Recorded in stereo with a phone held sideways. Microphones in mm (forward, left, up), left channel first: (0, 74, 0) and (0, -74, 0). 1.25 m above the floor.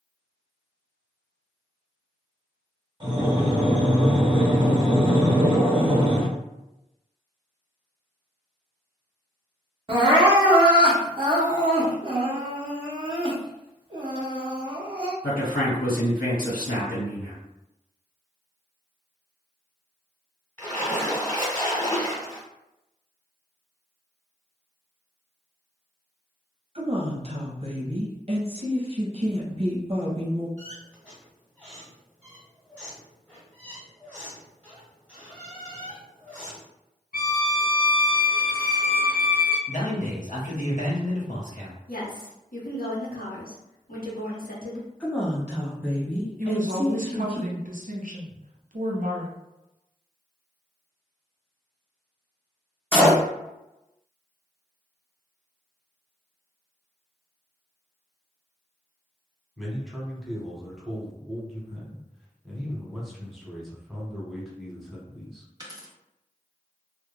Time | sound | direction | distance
3.0 | breathing | 30° right (ahead or behind) | 0.9 m
9.9 | crying | 35° right (ahead or behind) | 0.8 m
15.2 | a man speaking | 85° left | 1.4 m
20.6 | a splash | 10° left (ahead or behind) | 1.3 m
26.8 | a woman speaking | 40° right (ahead or behind) | 0.6 m
30.6 | a squeak | 10° left (ahead or behind) | 1.4 m
37.1 | a violin | 75° left (ahead or behind) | 1.5 m
39.7 | a man speaking | 55° left (ahead or behind) | 1.0 m
41.9 | a woman speaking | 80° left | 0.9 m
45.0 | a woman speaking | 15° left (ahead or behind) | 1.0 m
46.4 | a woman speaking | 65° right (ahead or behind) | 0.7 m
52.9 | a door slam | 15° left (ahead or behind) | 1.3 m
59.6 | a man speaking | centre (ahead or behind) | 0.9 m
65.6 | a dropped coin | 25° right (ahead or behind) | 0.6 m